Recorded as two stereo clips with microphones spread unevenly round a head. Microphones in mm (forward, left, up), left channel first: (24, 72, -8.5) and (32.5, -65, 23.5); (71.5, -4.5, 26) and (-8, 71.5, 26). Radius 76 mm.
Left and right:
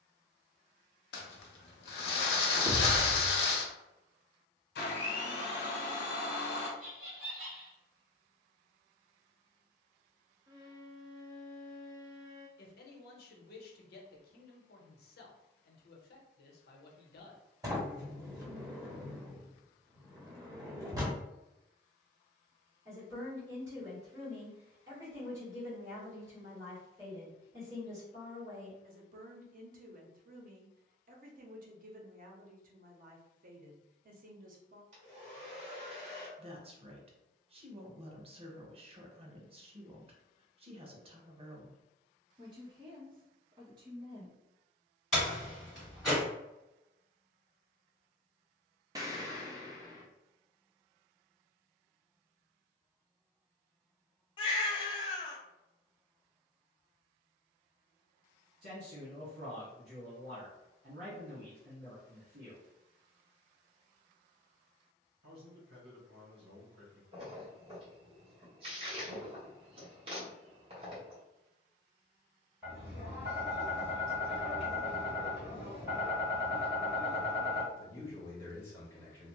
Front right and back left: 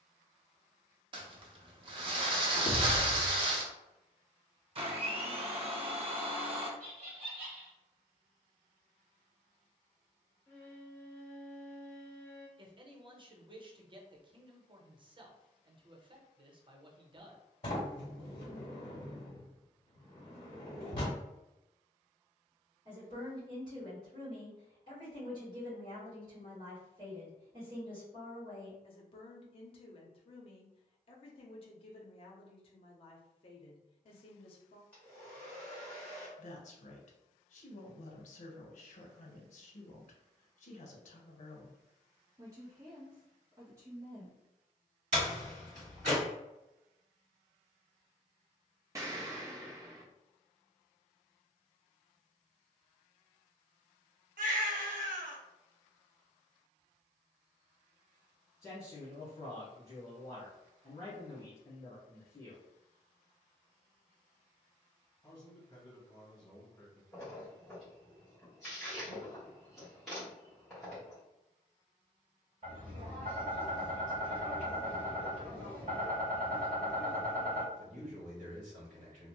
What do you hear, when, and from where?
1.1 s crumpling: 105° left, 0.6 m
2.6 s a pop: 15° right, 0.5 m
4.8 s a blender: 95° left, 1.0 m
6.8 s laughter: 175° right, 1.4 m
10.5 s a violin: 125° right, 0.5 m
12.6 s a man speaking: 90° left, 0.8 m
17.6 s a sliding door: 65° right, 1.0 m
22.9 s a woman speaking: 160° right, 1.8 m
28.8 s a woman speaking: 65° right, 0.7 m
34.9 s a hair dryer: 125° right, 1.0 m
36.4 s a woman speaking: 30° right, 0.9 m
42.4 s a woman speaking: 155° right, 0.9 m
45.1 s a door slam: 175° right, 1.9 m
49.0 s an explosion: 160° right, 0.6 m
54.4 s a baby crying: 160° left, 0.6 m
58.6 s a man speaking: 105° right, 1.2 m
65.2 s a man speaking: 120° right, 1.1 m
67.1 s a splash: 135° right, 1.1 m
72.6 s tapping: 165° right, 1.6 m
77.7 s a man speaking: 170° left, 1.2 m